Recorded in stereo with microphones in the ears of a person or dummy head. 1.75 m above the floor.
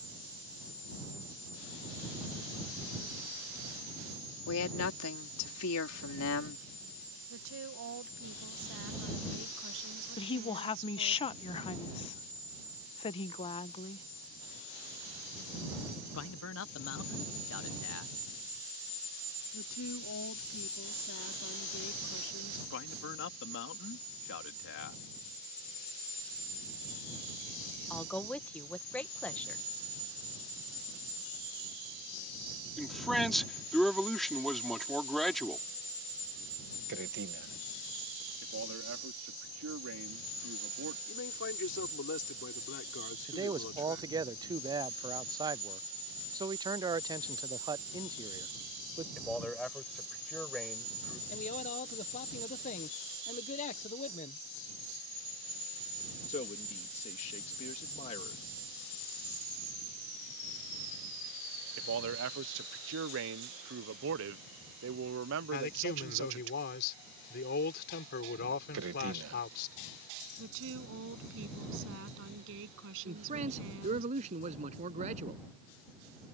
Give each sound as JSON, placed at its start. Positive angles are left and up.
{"t": 4.5, "sound": "a woman speaking", "side_deg": 80}
{"t": 7.3, "sound": "a woman speaking", "side_deg": -70}
{"t": 10.2, "sound": "a woman speaking", "side_deg": 30}
{"t": 16.1, "sound": "a man speaking", "side_deg": 80}
{"t": 19.5, "sound": "a woman speaking", "side_deg": 85}
{"t": 22.7, "sound": "a man speaking", "side_deg": 65}
{"t": 27.9, "sound": "a woman speaking", "side_deg": 5}
{"t": 32.8, "sound": "a man speaking", "side_deg": 0}
{"t": 36.9, "sound": "a man speaking", "side_deg": -60}
{"t": 38.4, "sound": "a man speaking", "side_deg": -80}
{"t": 41.1, "sound": "a man speaking", "side_deg": 60}
{"t": 43.3, "sound": "a man speaking", "side_deg": -20}
{"t": 49.1, "sound": "a man speaking", "side_deg": 5}
{"t": 51.3, "sound": "a man speaking", "side_deg": 40}
{"t": 56.3, "sound": "a man speaking", "side_deg": 35}
{"t": 61.8, "sound": "a man speaking", "side_deg": -70}
{"t": 65.5, "sound": "a man speaking", "side_deg": 60}
{"t": 68.7, "sound": "a man speaking", "side_deg": -70}
{"t": 70.4, "sound": "a woman speaking", "side_deg": -70}
{"t": 73.0, "sound": "a man speaking", "side_deg": -35}